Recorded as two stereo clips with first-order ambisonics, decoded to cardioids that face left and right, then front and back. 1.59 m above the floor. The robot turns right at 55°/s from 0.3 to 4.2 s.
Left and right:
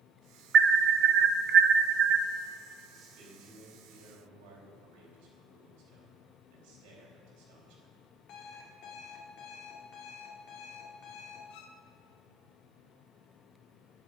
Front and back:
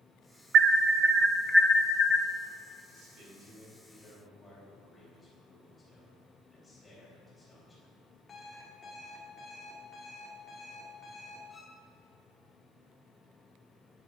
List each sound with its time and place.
0.5 s an alarm: 145° right, 0.5 m; by 2.3 s 50° right, 0.5 m
2.9 s a man speaking: 155° right, 4 m; by 8.0 s 85° right, 4 m
8.3 s an alarm clock: 70° left, 1.8 m
11.5 s a violin: 80° left, 0.9 m